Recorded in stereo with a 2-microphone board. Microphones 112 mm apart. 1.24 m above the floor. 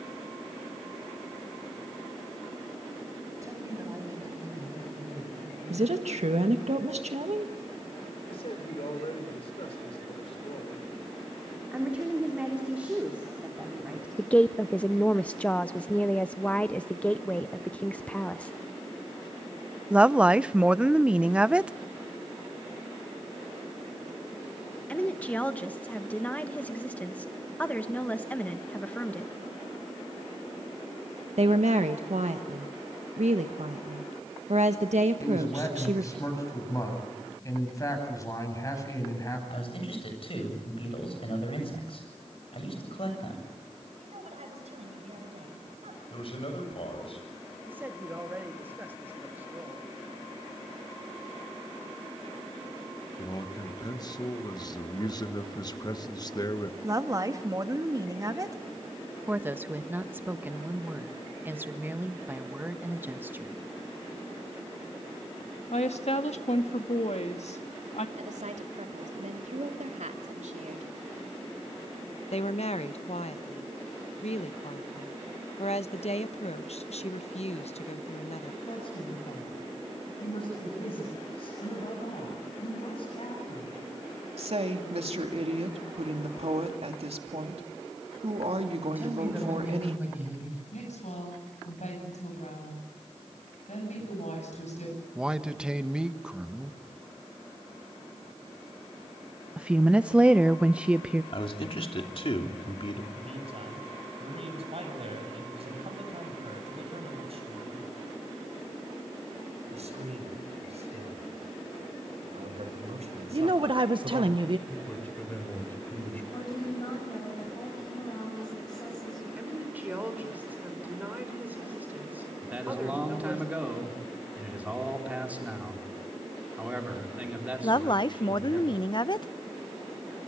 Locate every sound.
3.4 s a woman speaking: 25° right (ahead or behind), 7.5 m; by 6.0 s 20° right (ahead or behind), 6.5 m
5.7 s a woman speaking: 70° right (ahead or behind), 1.6 m
8.3 s a man speaking: 55° left (ahead or behind), 4.5 m
11.7 s a woman speaking: 10° right (ahead or behind), 3.5 m
14.2 s a woman speaking: 10° left (ahead or behind), 0.6 m
19.9 s a woman speaking: 10° right (ahead or behind), 0.5 m
24.9 s a woman speaking: 15° left (ahead or behind), 1.4 m
31.4 s a woman speaking: 80° right, 1.2 m
35.2 s a man speaking: 30° left (ahead or behind), 8.5 m
39.5 s a man speaking: 55° left (ahead or behind), 7.5 m
44.0 s a woman speaking: 70° right (ahead or behind), 6.5 m
46.1 s a man speaking: 55° left (ahead or behind), 7.5 m
47.7 s a man speaking: 15° right (ahead or behind), 2.5 m
53.2 s a man speaking: 35° left (ahead or behind), 1.5 m
56.8 s a woman speaking: 30° right (ahead or behind), 1.7 m
59.3 s a woman speaking: 20° right (ahead or behind), 1.3 m
65.7 s a woman speaking: 70° left (ahead or behind), 2.0 m
68.2 s a woman speaking: 85° right, 2.5 m
72.3 s a woman speaking: 65° left (ahead or behind), 0.9 m
78.6 s a woman speaking: 55° left (ahead or behind), 7 m
84.4 s a woman speaking: 60° right (ahead or behind), 2.5 m
89.0 s a woman speaking: 15° right (ahead or behind), 9 m
90.7 s a woman speaking: 85° left, 9.5 m
95.2 s a man speaking: 10° right (ahead or behind), 1.6 m
99.6 s a woman speaking: 10° right (ahead or behind), 0.6 m
101.3 s a man speaking: 50° left (ahead or behind), 2.5 m
103.1 s a man speaking: 55° right (ahead or behind), 7 m
109.7 s a man speaking: 65° right (ahead or behind), 6 m
113.3 s a woman speaking: 45° right (ahead or behind), 0.9 m
114.7 s a man speaking: 15° left (ahead or behind), 6 m
116.3 s a woman speaking: 40° left (ahead or behind), 6 m
119.4 s a woman speaking: 15° right (ahead or behind), 4.5 m
122.4 s a man speaking: 15° right (ahead or behind), 4.5 m
127.6 s a woman speaking: 40° left (ahead or behind), 0.6 m